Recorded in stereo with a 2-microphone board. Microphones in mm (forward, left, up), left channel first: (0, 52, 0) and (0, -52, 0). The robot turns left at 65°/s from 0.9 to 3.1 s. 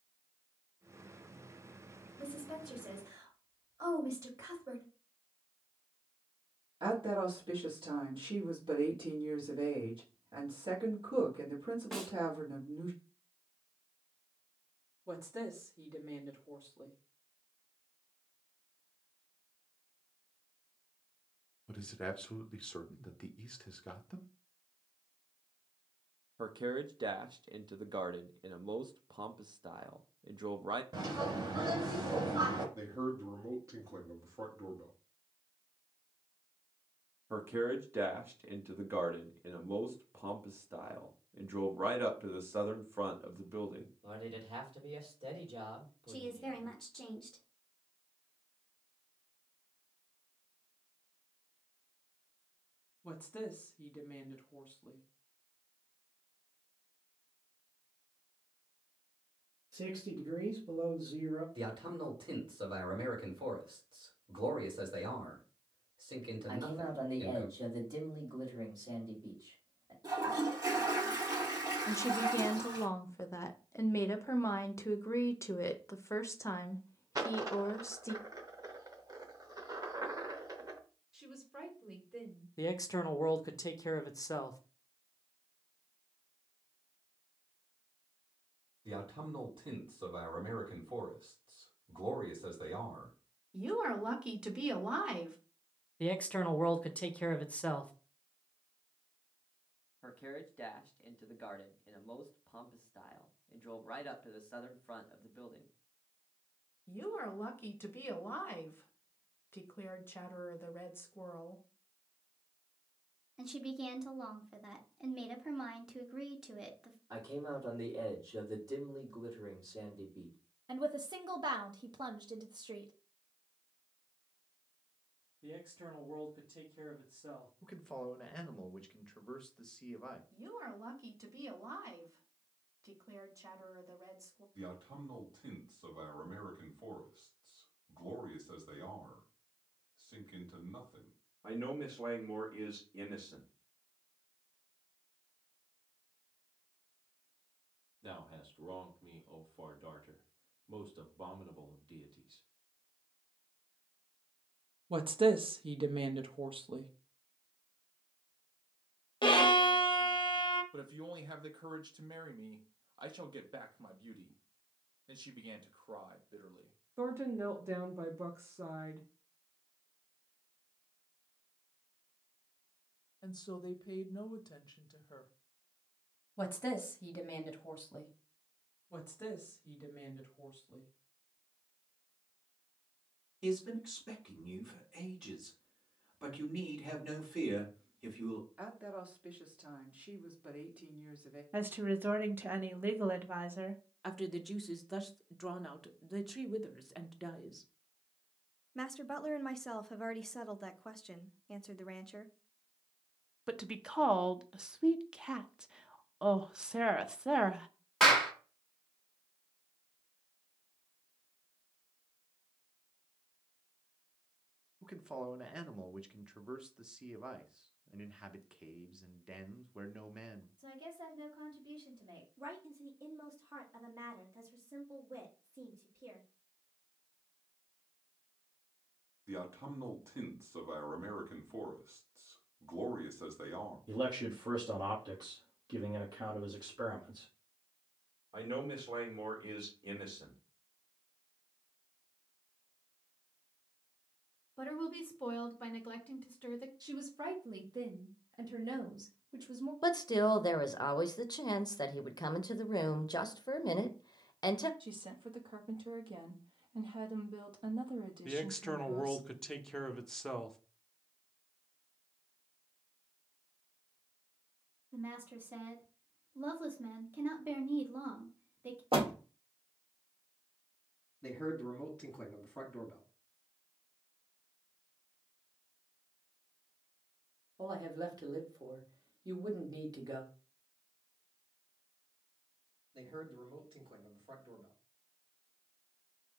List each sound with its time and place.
2.2 s a woman speaking: 20° left (ahead or behind), 2.5 m; by 4.8 s 35° right (ahead or behind), 2.5 m
6.8 s a woman speaking: 60° right (ahead or behind), 1.7 m
11.9 s a snare drum: 5° left (ahead or behind), 1.4 m
15.1 s a woman speaking: 30° right (ahead or behind), 1.9 m
21.7 s a man speaking: 10° left (ahead or behind), 0.7 m
26.4 s a man speaking: 50° right (ahead or behind), 0.5 m
30.9 s a bird: 50° right (ahead or behind), 1.8 m
32.8 s a man speaking: 30° right (ahead or behind), 1.4 m
37.3 s a man speaking: 25° right (ahead or behind), 0.9 m
44.0 s a man speaking: 80° right, 2.0 m
46.1 s a woman speaking: 5° left (ahead or behind), 0.9 m
53.0 s a woman speaking: 15° left (ahead or behind), 1.2 m
59.7 s a man speaking: 40° right (ahead or behind), 1.2 m
61.5 s a man speaking: 60° right (ahead or behind), 2 m
66.5 s a man speaking: 45° right (ahead or behind), 2.5 m
70.0 s a toilet flushing: 40° right (ahead or behind), 1.9 m
71.9 s a woman speaking: 30° left (ahead or behind), 0.6 m
77.2 s a dropped coin: 40° right (ahead or behind), 0.8 m
81.1 s a woman speaking: 5° right (ahead or behind), 1.3 m
82.6 s a man speaking: 35° left (ahead or behind), 0.5 m
88.8 s a man speaking: 60° right (ahead or behind), 2 m
93.5 s a woman speaking: 10° right (ahead or behind), 1.1 m
96.0 s a man speaking: 15° left (ahead or behind), 0.7 m
100.0 s a man speaking: 15° left (ahead or behind), 1.1 m
106.9 s a woman speaking: 25° left (ahead or behind), 0.9 m
113.4 s a woman speaking: 5° right (ahead or behind), 1.0 m
117.1 s a man speaking: 35° right (ahead or behind), 2 m
120.7 s a woman speaking: 45° right (ahead or behind), 0.9 m
125.4 s a man speaking: 55° right (ahead or behind), 1.3 m
127.6 s a man speaking: 5° left (ahead or behind), 0.9 m
130.3 s a woman speaking: 35° right (ahead or behind), 1.4 m
134.6 s a man speaking: 50° right (ahead or behind), 1.8 m
141.4 s a man speaking: 45° right (ahead or behind), 1.5 m
148.0 s a man speaking: 60° right (ahead or behind), 1.7 m
154.9 s a woman speaking: 65° right (ahead or behind), 0.6 m
159.2 s a violin: 55° left (ahead or behind), 0.5 m
160.7 s a man speaking: 50° right (ahead or behind), 0.8 m
167.0 s a woman speaking: 30° right (ahead or behind), 0.7 m
173.2 s a woman speaking: 45° left (ahead or behind), 0.6 m
176.4 s a woman speaking: 25° left (ahead or behind), 1.1 m
178.9 s a woman speaking: 20° left (ahead or behind), 1.9 m
183.4 s a man speaking: 10° right (ahead or behind), 1.7 m
188.6 s a woman speaking: 15° right (ahead or behind), 1.2 m
191.5 s a woman speaking: 20° right (ahead or behind), 0.7 m
194.0 s a woman speaking: centre (ahead or behind), 0.7 m
198.8 s a woman speaking: 5° left (ahead or behind), 0.5 m
203.5 s a woman speaking: 10° right (ahead or behind), 0.5 m
208.0 s a clap: 5° left (ahead or behind), 1.5 m
214.8 s a man speaking: 10° right (ahead or behind), 0.6 m
220.6 s a woman speaking: 50° right (ahead or behind), 1.9 m
222.4 s a woman speaking: 35° right (ahead or behind), 1.8 m
229.3 s a man speaking: 30° right (ahead or behind), 1.3 m
233.9 s a man speaking: 45° right (ahead or behind), 1.2 m
238.3 s a man speaking: 50° right (ahead or behind), 2 m
244.6 s a woman speaking: 15° left (ahead or behind), 0.8 m
246.8 s a woman speaking: 45° right (ahead or behind), 1.0 m
249.8 s a woman speaking: 45° left (ahead or behind), 0.5 m
254.8 s a woman speaking: 60° right (ahead or behind), 1.1 m
258.2 s a man speaking: 5° left (ahead or behind), 0.7 m
264.9 s a woman speaking: 20° right (ahead or behind), 1.4 m
268.9 s a door slam: 70° right (ahead or behind), 1.3 m
271.2 s a man speaking: 15° left (ahead or behind), 1.1 m
277.6 s a man speaking: 40° right (ahead or behind), 1.4 m
282.9 s a man speaking: 65° right (ahead or behind), 2.5 m